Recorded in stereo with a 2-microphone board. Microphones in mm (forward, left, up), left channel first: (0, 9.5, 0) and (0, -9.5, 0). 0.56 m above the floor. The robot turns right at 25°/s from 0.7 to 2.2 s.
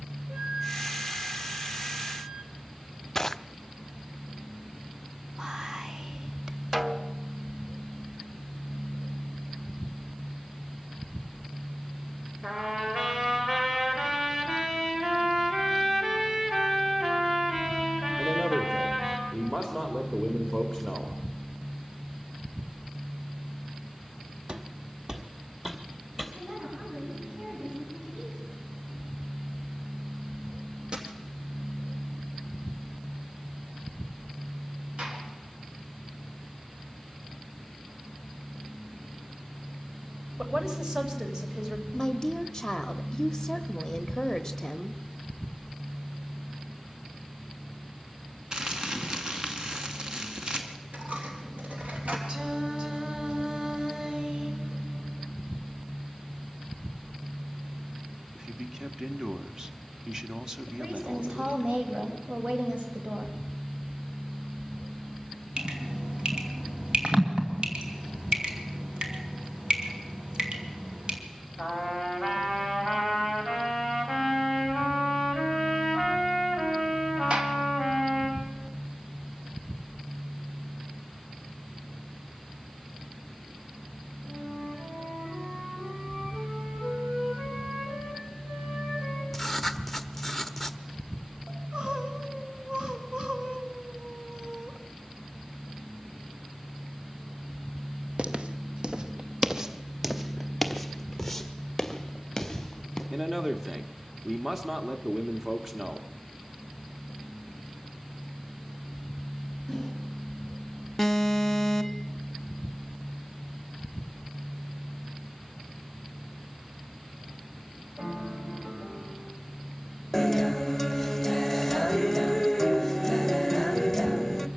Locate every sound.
0.3 s a flute: 100° right, 2.5 m; by 2.6 s 65° right, 2.5 m
3.1 s crushing: 15° left (ahead or behind), 0.6 m
5.4 s whispering: 25° right (ahead or behind), 0.8 m
6.7 s a snare drum: 5° right (ahead or behind), 1.0 m
12.4 s a trumpet: 25° right (ahead or behind), 4 m
18.2 s a man speaking: 15° right (ahead or behind), 1.8 m
24.5 s footsteps: 40° right (ahead or behind), 1.3 m; by 26.2 s 15° right (ahead or behind), 2.5 m
26.4 s a woman speaking: 45° right (ahead or behind), 8 m
30.9 s a dropped coin: 45° right (ahead or behind), 2.5 m
35.0 s a gunshot: 60° right (ahead or behind), 4 m
40.4 s a woman speaking: 30° right (ahead or behind), 3 m
41.9 s a woman speaking: 10° left (ahead or behind), 0.9 m
48.5 s crumpling: 35° right (ahead or behind), 2 m
50.9 s a dropped coin: 75° right (ahead or behind), 3 m
52.3 s singing: 50° right (ahead or behind), 2.5 m
58.3 s a man speaking: 30° right (ahead or behind), 1.2 m
60.7 s a woman speaking: 65° right (ahead or behind), 4 m
65.6 s dripping: 50° right (ahead or behind), 2.5 m
71.6 s a trumpet: 20° right (ahead or behind), 3.5 m
77.3 s a gunshot: 50° right (ahead or behind), 2 m
84.2 s a flute: 85° right, 6 m
89.3 s writing: 5° left (ahead or behind), 1.1 m
91.5 s crying: 40° right (ahead or behind), 2.0 m
98.2 s footsteps: 60° right (ahead or behind), 1.0 m; by 103.0 s 20° left (ahead or behind), 2 m
103.1 s a man speaking: 15° right (ahead or behind), 1.0 m
109.7 s a whoosh: 5° left (ahead or behind), 5 m
111.0 s an alarm: 10° left (ahead or behind), 0.6 m
118.0 s a piano: 40° right (ahead or behind), 3 m
120.1 s a guitar: 10° left (ahead or behind), 0.8 m